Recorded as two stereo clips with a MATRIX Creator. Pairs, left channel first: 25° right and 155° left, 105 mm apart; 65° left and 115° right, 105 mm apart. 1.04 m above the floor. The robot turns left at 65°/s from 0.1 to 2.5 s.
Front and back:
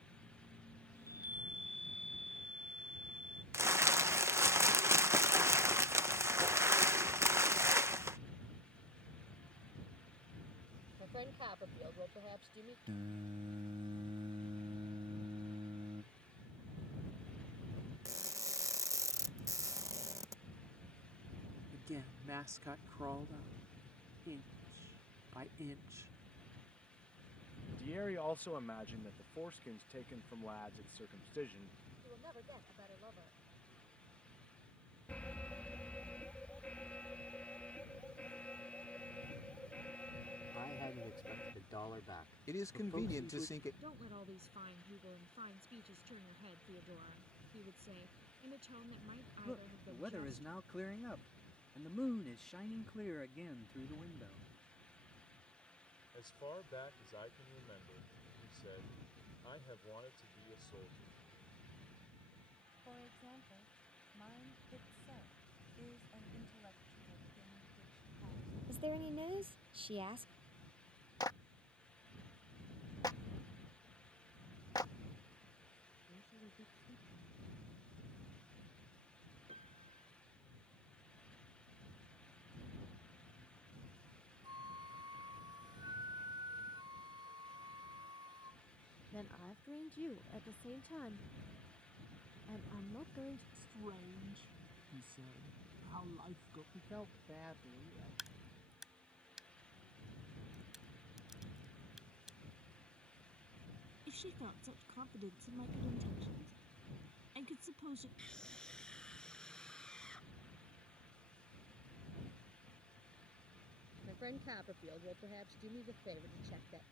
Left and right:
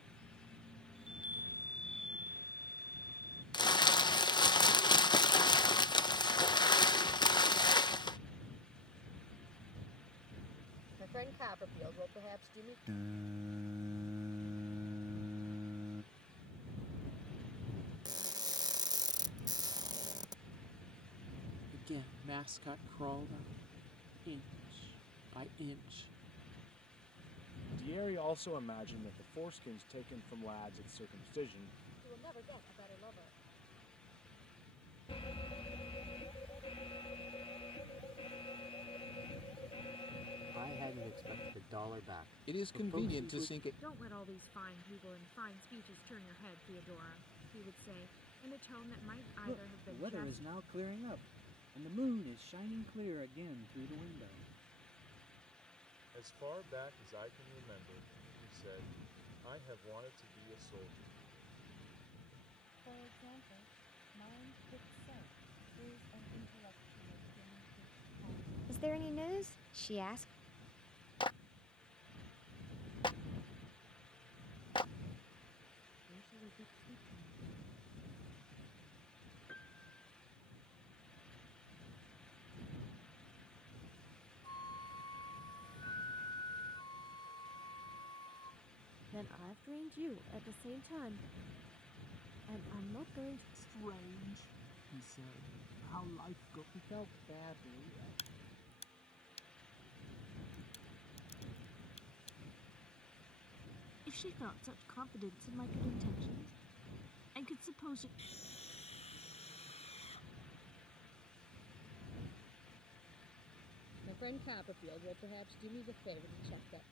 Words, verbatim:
My friend Copperfield will perhaps do me... Again, Mascot crawled up, inch by inch. Deary also imagined that the foreskins taken from lads at circumcision... You will never get a better lover. I hadn't expected a dollar back. It is convenient to sink it. Don't let all these fine people and fine speeches turn your head, Theodora, he would say, in a tone that might either Look, have been... the weather just... is now clearing up, and the moon is shining clear again through the window. As far back as I can remember, he said, I have wanted to be a soldier. For example, mind itself is an intellectual thing. Is there any news? She asked. Then I've dreamed you at the same time. And I'm not going to... Strange, he said, how life got... He felt badly. She felt such confidence in my good intentions. I could suppose it... My friend Copperfield will perhaps do me the favor to check that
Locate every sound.
0.9 s a chime: 45° left; by 3.4 s 55° right
3.5 s crumpling: 100° left
11.0 s a woman speaking: 170° right
12.9 s singing: 170° right
18.1 s crushing: 150° right
21.7 s a woman speaking: 140° right
27.7 s a man speaking: 50° left
32.0 s a woman speaking: 105° left
35.1 s an alarm: 50° left
40.5 s a man speaking: 70° right
42.5 s a man speaking: 35° left
43.8 s a woman speaking: 140° left
49.5 s a man speaking: 110° right
56.1 s a man speaking: 65° right
62.9 s a woman speaking: 65° left
68.7 s a woman speaking: 145° left
71.2 s a clap: 30° left
76.1 s a woman speaking: 20° right
79.5 s a piano: 140° left
84.4 s a flute: 110° left
89.1 s a woman speaking: 75° right
93.5 s a man speaking: 120° left
96.7 s a woman speaking: 80° left
98.2 s a crack: 70° left
104.1 s a woman speaking: 150° left
108.2 s a scream: 60° left
114.1 s a woman speaking: 105° left